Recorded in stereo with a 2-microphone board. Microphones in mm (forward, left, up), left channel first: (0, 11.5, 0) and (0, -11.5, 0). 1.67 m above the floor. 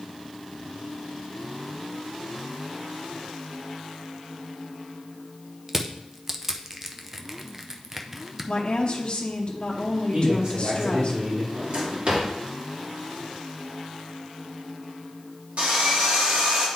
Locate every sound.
5.7 s crushing: 20° right (ahead or behind), 0.6 m
8.5 s a woman speaking: 40° left (ahead or behind), 0.9 m
10.1 s a man speaking: 40° right (ahead or behind), 3 m
11.5 s a drawer: 50° right (ahead or behind), 1.6 m
15.6 s sawing: 75° right (ahead or behind), 2.5 m